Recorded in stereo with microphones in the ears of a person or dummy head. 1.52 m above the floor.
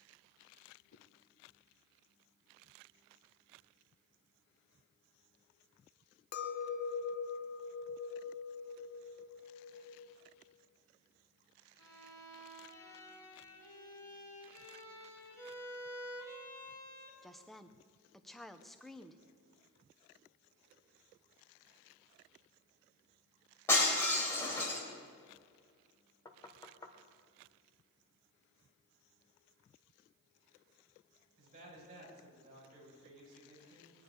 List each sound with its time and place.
0.9 s a whoosh: 65° left (ahead or behind), 0.8 m
6.3 s a clink: 60° left (ahead or behind), 0.9 m
11.8 s a violin: 20° left (ahead or behind), 3 m
17.2 s a woman speaking: centre (ahead or behind), 0.6 m
23.7 s breaking glass: 15° left (ahead or behind), 3 m
26.2 s knocking: 25° left (ahead or behind), 1.0 m
31.4 s a man speaking: 40° right (ahead or behind), 6 m